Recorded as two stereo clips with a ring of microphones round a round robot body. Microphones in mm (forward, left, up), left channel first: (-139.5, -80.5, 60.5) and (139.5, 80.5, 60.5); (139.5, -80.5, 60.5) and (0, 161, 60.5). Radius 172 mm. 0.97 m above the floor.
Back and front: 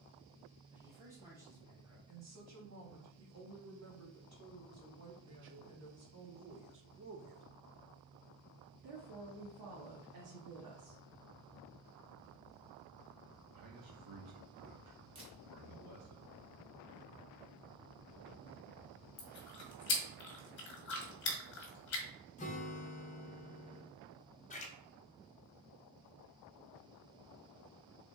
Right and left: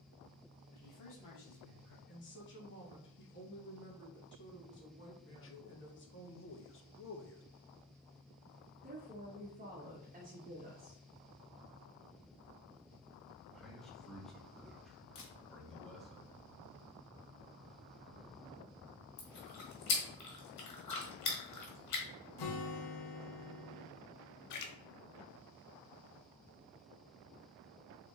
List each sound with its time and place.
0.7 s a man speaking: 55° right, 1.8 m; by 2.0 s 50° right, 2.5 m
2.1 s a woman speaking: 10° right, 1.8 m
5.3 s a man speaking: 20° right, 1.0 m
8.8 s a woman speaking: 60° left, 1.4 m
13.5 s a man speaking: 30° left, 1.9 m
15.2 s a camera shutter: 45° right, 1.8 m
19.2 s chewing: 95° right, 1.1 m
22.4 s a guitar: 80° right, 0.8 m
24.5 s a splash: 80° right, 0.7 m